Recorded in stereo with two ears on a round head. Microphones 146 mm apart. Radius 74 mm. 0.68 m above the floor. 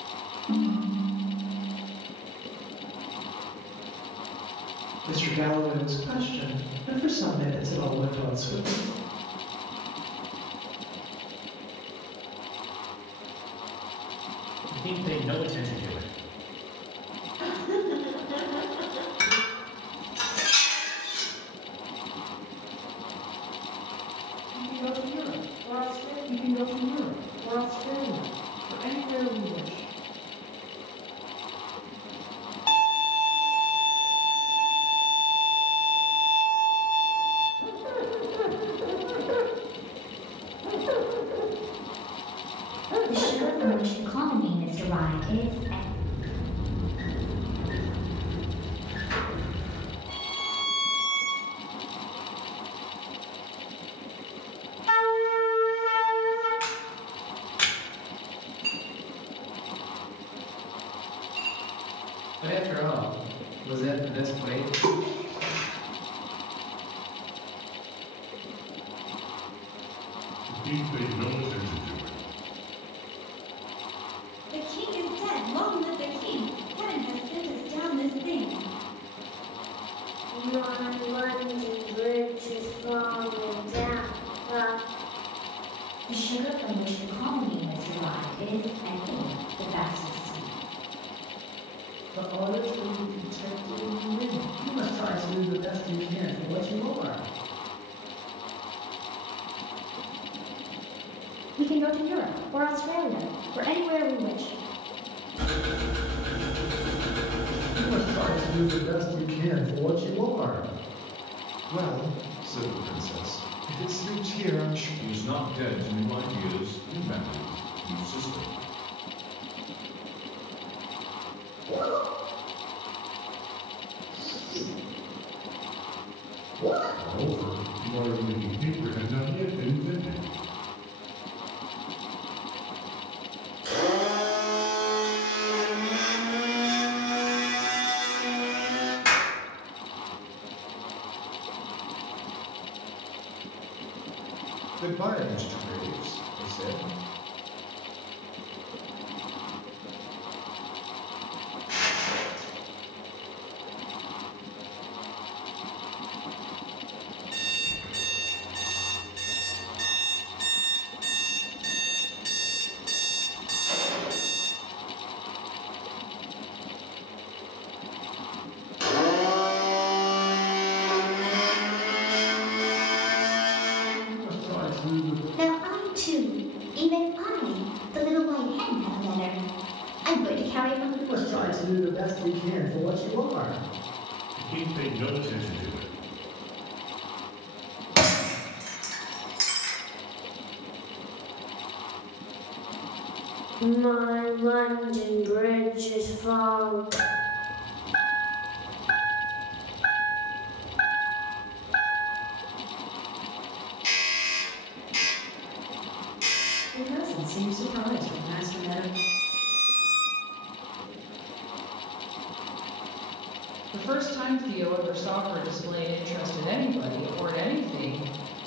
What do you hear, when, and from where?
0.5 s a ringtone: 35° right (ahead or behind), 0.6 m
5.1 s a woman speaking: 40° right (ahead or behind), 1.2 m
8.7 s a snare drum: 55° right (ahead or behind), 1.2 m
14.7 s a man speaking: 15° left (ahead or behind), 0.6 m
17.4 s laughter: 55° left (ahead or behind), 1.5 m
19.2 s dishes clattering: 35° left (ahead or behind), 1.2 m
24.5 s a woman speaking: 25° left (ahead or behind), 0.7 m
26.3 s a woman speaking: 45° right (ahead or behind), 1.5 m
32.7 s a violin: 15° left (ahead or behind), 0.6 m
37.6 s a squeak: 15° right (ahead or behind), 0.7 m
43.1 s a woman speaking: 10° left (ahead or behind), 0.6 m
44.8 s a sliding door: 70° left (ahead or behind), 1.9 m
50.1 s a violin: 10° left (ahead or behind), 1.0 m
54.9 s a flute: 40° left (ahead or behind), 0.6 m
56.6 s a camera shutter: 10° left (ahead or behind), 0.7 m
58.6 s a clink: 20° right (ahead or behind), 1.3 m
62.4 s a man speaking: 70° left (ahead or behind), 1.9 m
64.7 s a splash: 75° right (ahead or behind), 1.3 m
70.5 s a man speaking: 30° left (ahead or behind), 0.9 m
74.5 s a woman speaking: 30° left (ahead or behind), 0.8 m
80.3 s singing: 60° left (ahead or behind), 1.1 m
83.7 s a drawer: 80° left, 1.0 m
86.1 s a woman speaking: 35° left (ahead or behind), 1.4 m
92.1 s a woman speaking: 40° right (ahead or behind), 0.8 m
94.6 s a man speaking: centre (ahead or behind), 2.0 m
101.6 s a woman speaking: 20° right (ahead or behind), 0.5 m
105.4 s ticking: 45° right (ahead or behind), 1.3 m
107.8 s a man speaking: 15° left (ahead or behind), 1.0 m
111.7 s a man speaking: 5° right (ahead or behind), 0.7 m
115.0 s a man speaking: 55° left (ahead or behind), 2.0 m
121.7 s a zipper: 20° right (ahead or behind), 0.9 m
127.0 s a man speaking: 35° right (ahead or behind), 1.9 m
133.7 s a blender: 55° right (ahead or behind), 1.7 m
139.1 s a clap: 60° left (ahead or behind), 1.7 m
144.8 s a man speaking: 15° right (ahead or behind), 0.5 m
151.7 s crumpling: 75° left (ahead or behind), 1.4 m
157.3 s an alarm clock: 50° right (ahead or behind), 1.2 m
163.7 s a gunshot: 35° right (ahead or behind), 0.5 m
168.8 s a blender: 55° left (ahead or behind), 1.6 m
174.1 s a man speaking: 50° right (ahead or behind), 1.4 m
175.4 s a woman speaking: 10° right (ahead or behind), 1.0 m
180.9 s a man speaking: 30° left (ahead or behind), 1.2 m
184.4 s a man speaking: 60° right (ahead or behind), 1.7 m
188.0 s breaking glass: 60° right (ahead or behind), 1.0 m
193.6 s singing: 75° left (ahead or behind), 0.6 m
196.9 s a chime: 60° left (ahead or behind), 0.7 m
203.8 s a doorbell: 35° left (ahead or behind), 1.2 m
206.7 s a woman speaking: 65° right (ahead or behind), 1.6 m
208.9 s a violin: 40° right (ahead or behind), 1.2 m
213.7 s a woman speaking: 25° right (ahead or behind), 0.6 m